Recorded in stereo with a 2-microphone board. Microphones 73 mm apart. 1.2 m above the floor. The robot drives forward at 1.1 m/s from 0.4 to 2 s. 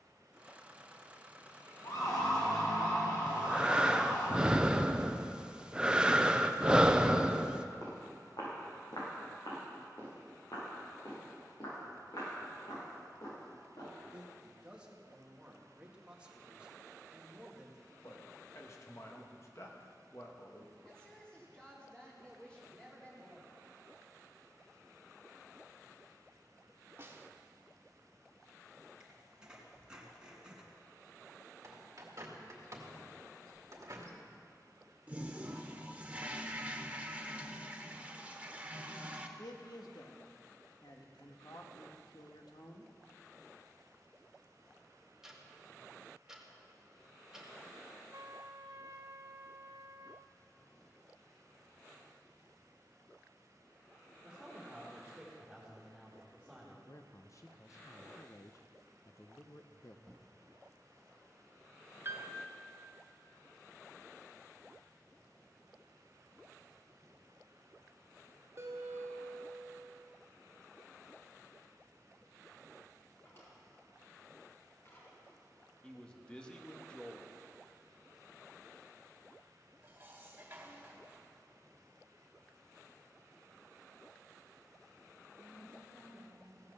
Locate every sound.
1.8 s a siren: 65° left (ahead or behind), 2.5 m; by 4.3 s 75° left (ahead or behind), 5.5 m
3.3 s breathing: 15° right (ahead or behind), 0.6 m
7.8 s footsteps: 65° left (ahead or behind), 5 m; by 13.9 s 70° left (ahead or behind), 11 m
14.1 s a man speaking: 15° right (ahead or behind), 1.9 m
18.0 s a man speaking: 45° left (ahead or behind), 1.7 m
20.9 s a woman speaking: 15° left (ahead or behind), 3 m
27.0 s a snare drum: 35° right (ahead or behind), 0.9 m
29.0 s a squeak: 10° right (ahead or behind), 2.5 m
31.6 s a bird: 50° right (ahead or behind), 2 m
35.1 s a toilet flushing: 20° right (ahead or behind), 1.0 m
39.4 s a man speaking: 85° left, 1.3 m
45.2 s ticking: 5° right (ahead or behind), 1.5 m
48.1 s a trumpet: 60° right (ahead or behind), 0.8 m
54.2 s a man speaking: 5° left (ahead or behind), 3.5 m
56.9 s a man speaking: 50° left (ahead or behind), 0.7 m
60.1 s an explosion: 15° right (ahead or behind), 3 m
62.0 s a piano: 40° right (ahead or behind), 0.7 m
68.6 s a guitar: 35° right (ahead or behind), 2.5 m
73.2 s a drawer: 40° left (ahead or behind), 4 m
75.8 s a man speaking: 15° left (ahead or behind), 1.3 m
79.8 s dishes clattering: 30° right (ahead or behind), 1.9 m
85.4 s a woman speaking: 85° left, 5 m